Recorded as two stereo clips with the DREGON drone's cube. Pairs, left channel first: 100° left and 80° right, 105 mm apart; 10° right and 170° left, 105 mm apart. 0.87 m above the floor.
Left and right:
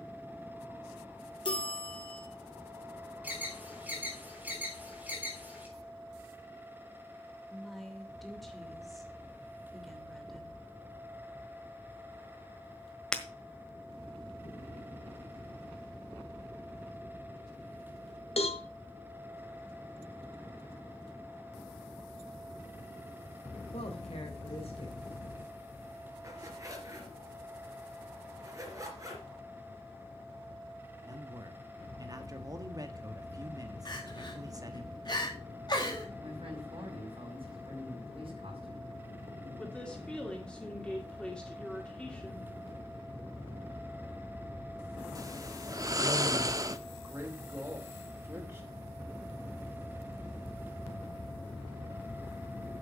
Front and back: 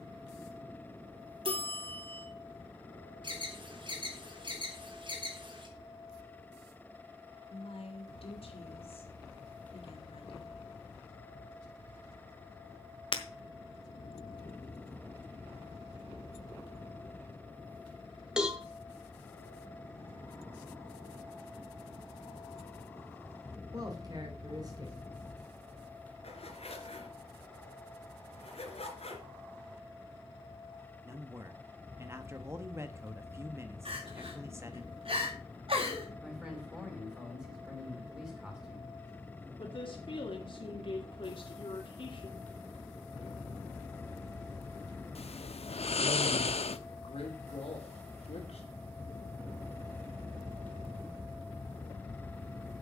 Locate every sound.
1.4 s a bell: 135° left, 2.5 m
3.2 s an alarm: 155° right, 3.5 m
7.5 s a woman speaking: 10° left, 2.5 m
13.1 s breaking glass: 15° left, 1.5 m
18.4 s a cowbell: 85° left, 1.7 m
23.7 s a man speaking: 120° left, 2.5 m
26.2 s a zipper: 20° right, 3 m
31.1 s a man speaking: 130° right, 1.4 m
33.9 s crying: 145° left, 4 m
36.2 s a man speaking: 110° right, 5 m
39.6 s a woman speaking: 20° left, 2.5 m
45.1 s snoring: 20° right, 0.7 m
46.9 s a man speaking: 15° right, 3.5 m